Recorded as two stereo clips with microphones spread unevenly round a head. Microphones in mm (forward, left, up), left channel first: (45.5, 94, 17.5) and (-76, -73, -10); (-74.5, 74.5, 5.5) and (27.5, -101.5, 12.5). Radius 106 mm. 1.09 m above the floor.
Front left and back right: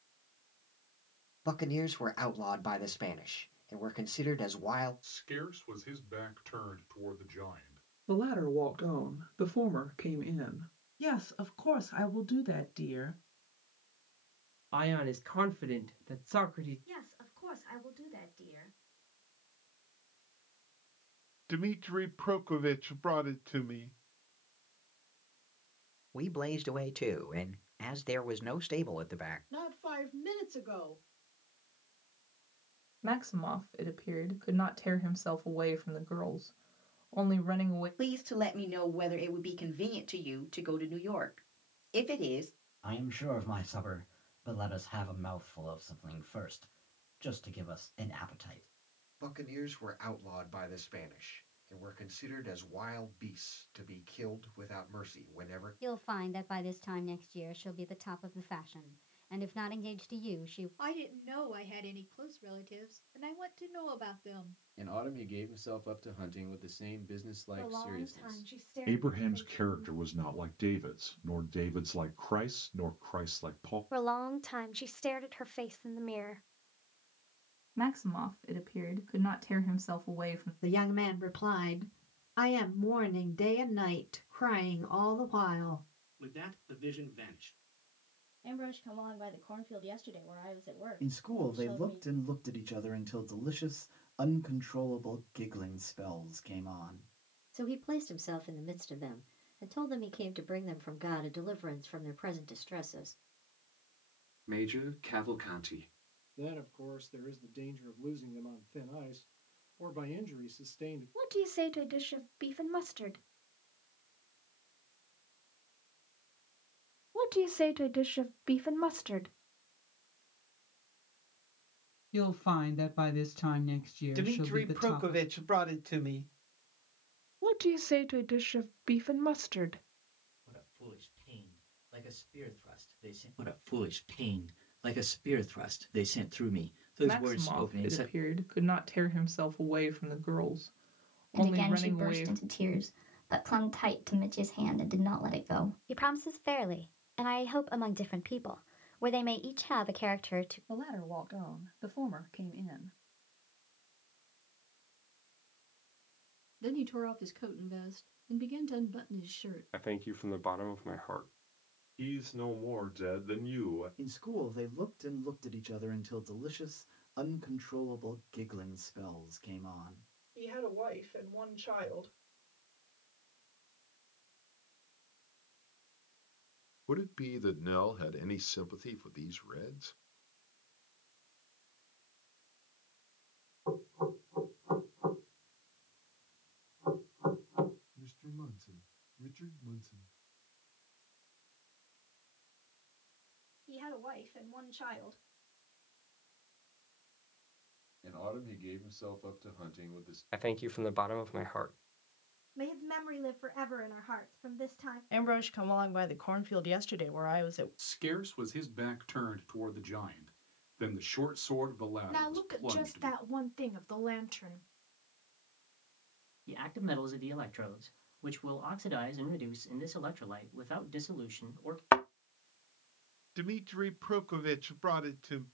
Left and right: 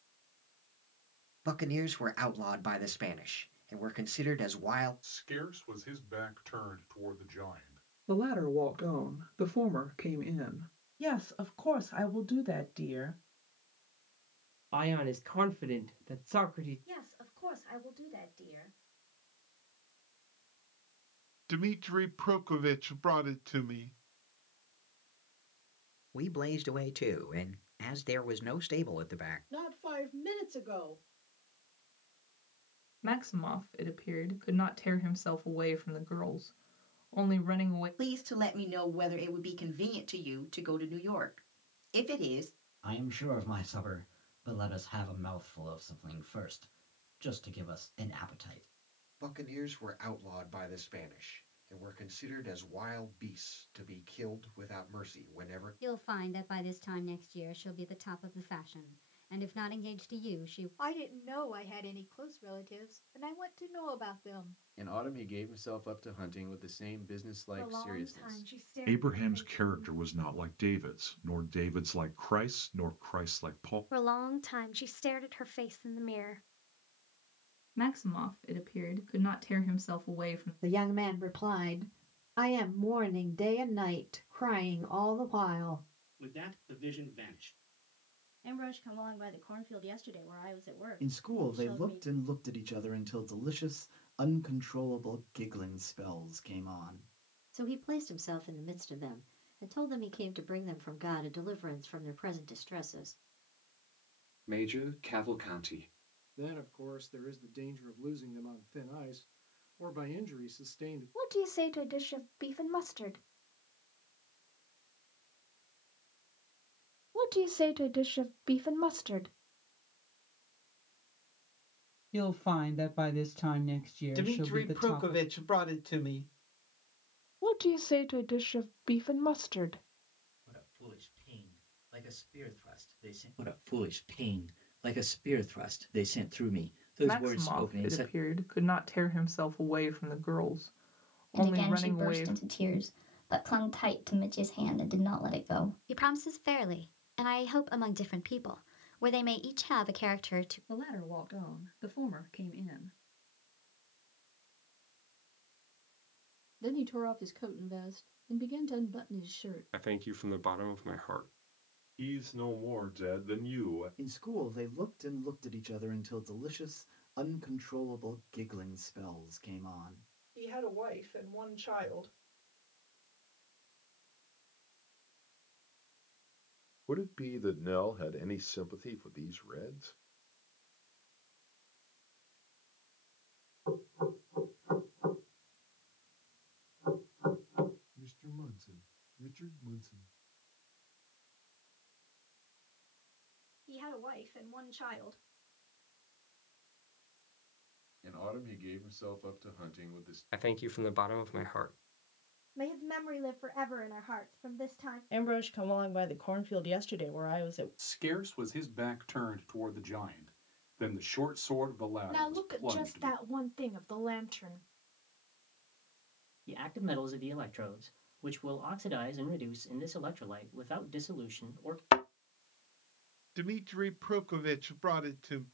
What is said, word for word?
Buccaneers were outlawed by the Spanish and were considered as wild. Scarce was his back turned toward the giant. The latter walked on, the former came in. Yes, of course I will do that, dear. Ion is confident that Socrates. Yes, of course I will do that, dear. Dmitri Prokofiev brought it to me. We blazed away too, and as there was no stable at the back. Not five minutes ago. Maximoff, it appeared, could not tear himself away from the girls, only running away. Please to let me know whether it would be convenient to you to go to New York. If it is. I am sure of my supper, but let us have a mouthful of something first, just to give us an appetite. Buccaneers were outlawed by the Spanish and were considered as wild beasts to be killed without mercy whenever. You'll find that by this time next year she'll be the top of the fashion. And if not engaged to you, she... I didn't know I had any close relatives, and I want to know about them. In autumn, he gave himself up to hunting with the same business-like seriousness. Abraham's character was not like David's, nor David's like Christ, nor Christ like Paul. For a long time, she stared at her face in the mirror. Maximoff, it appeared, could not tear himself away from... The young man replied, I am mourning day and night, crying all the while. With that, the vision vanished. Ambrose came along by the cornfield yesterday where I was at work. In school, they looked and looked at each other until delicious, uncontrollable giggling spells came on. So he placed himself in the midst of them, and told them he came to bring them from God a deliverance from their present distresses. Major Cavalcanti. Then, of course, there is the danger of losing them on thin ice, or by injury sustained. What do you say to a dish of beef and mustard? What do you say to a dish of beef and mustard? You'll find that by this time next year... Dmitri Prokofiev of... brought it to me. What do you say to a dish of beef and mustard? What a foolish pain, like a spear thrust they sent... What a foolish pain, like a spear thrust they sent through me. Those Maximoff, words spoken... it appeared, could not tear himself away from the girls. And only again running she burst away... into tears, but clung tight to Mitch's hand and did not let it go. He promises fairly, and I hope among different people, where they may each have a character to... The latter walked on, the former came in. Then he tore off his coat and vest, and began to unbutton his shirt. I thank you from the bottom of my heart. He's no more dead than you. In school, they looked and looked at each other until delicious, uncontrollable giggling spells came on. He had a wife and one child. Would it be that Nell had any sympathy for these Reds? Mister Munson, Richard Munson. He had a wife and one child. In autumn, he gave himself up to hunting with this... I thank you from the bottom of my heart. May his memory live forever in our hearts from this time. Ambrose come along by the cornfield yesterday where I was at... Scarce was his back turned toward the giant, then the short sword of the latter... Now look at just that one thing of the lantern. The active metals of the electrodes, which will oxidize and reduce in this electrolyte without dissolution or... Dmitri Prokofiev brought it to...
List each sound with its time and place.
1.4 s a man speaking: 20° right, 0.8 m
5.0 s a man speaking: 85° right, 4 m
8.1 s a woman speaking: 100° right, 1.6 m
11.0 s a woman speaking: 25° left, 1.0 m
14.7 s a man speaking: 110° right, 0.7 m
16.9 s a woman speaking: 105° right, 4.5 m
21.5 s a man speaking: 45° right, 0.6 m
26.1 s a man speaking: 145° left, 0.6 m
29.5 s a woman speaking: 115° right, 4 m
33.0 s a woman speaking: 160° left, 1.0 m
38.0 s a woman speaking: 45° right, 1.6 m
42.8 s a man speaking: 30° right, 1.6 m
49.2 s a man speaking: 100° right, 2.0 m
55.8 s a woman speaking: 145° left, 0.8 m
60.8 s a woman speaking: 165° right, 1.2 m
64.8 s a man speaking: 160° right, 0.8 m
67.6 s a woman speaking: 60° right, 2.5 m
68.9 s a man speaking: 55° right, 0.6 m
73.9 s a woman speaking: 145° left, 0.5 m
77.8 s a woman speaking: 155° left, 1.2 m
80.6 s a woman speaking: 15° left, 0.5 m
86.2 s a man speaking: 115° right, 2.5 m
88.4 s a woman speaking: 60° right, 1.1 m
91.0 s a man speaking: 50° right, 1.5 m
97.5 s a woman speaking: 65° right, 1.7 m
104.5 s a man speaking: 120° right, 2.5 m
106.4 s a man speaking: 70° right, 1.6 m
111.2 s a woman speaking: 165° right, 1.1 m
117.2 s a woman speaking: 80° right, 0.6 m
122.1 s a woman speaking: 35° left, 0.7 m
124.2 s a man speaking: 175° right, 1.4 m
127.4 s a woman speaking: 170° right, 0.6 m
130.5 s a man speaking: 75° right, 4 m
133.4 s a man speaking: 105° right, 1.3 m
137.1 s a woman speaking: 165° right, 0.9 m
141.3 s a woman speaking: 175° right, 1.8 m
145.9 s a woman speaking: 140° left, 0.6 m
150.7 s a woman speaking: 160° left, 1.2 m
156.6 s a woman speaking: 130° right, 1.4 m
159.7 s a man speaking: 30° right, 0.5 m
162.0 s a man speaking: 85° right, 2.5 m
164.0 s a man speaking: 105° right, 1.8 m
170.3 s a woman speaking: 70° right, 4 m
176.9 s a man speaking: 40° left, 0.6 m
183.7 s knocking: 65° right, 2.5 m
187.9 s a man speaking: 95° right, 4 m
193.7 s a woman speaking: 70° right, 3.5 m
198.0 s a man speaking: 55° right, 2.0 m
200.3 s a man speaking: 145° left, 0.6 m
202.6 s a woman speaking: 130° right, 0.9 m
205.1 s a woman speaking: 55° left, 0.6 m
207.8 s a man speaking: 135° right, 1.9 m
212.1 s a woman speaking: 125° right, 1.4 m
216.5 s a man speaking: 120° right, 1.7 m
221.9 s a thud: 100° left, 0.5 m
223.4 s a man speaking: 100° right, 0.6 m